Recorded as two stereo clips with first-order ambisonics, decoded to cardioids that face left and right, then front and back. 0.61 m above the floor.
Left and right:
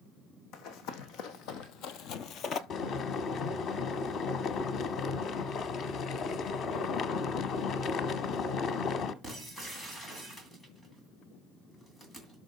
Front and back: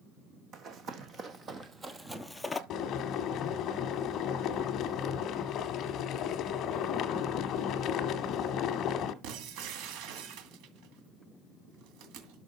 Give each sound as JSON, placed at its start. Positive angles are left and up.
{"t": 0.5, "sound": "running footsteps", "azimuth_deg": 125, "distance_m": 1.6}
{"t": 2.7, "sound": "boiling", "azimuth_deg": 40, "distance_m": 0.7}
{"t": 9.2, "sound": "breaking glass", "azimuth_deg": 170, "distance_m": 2.0}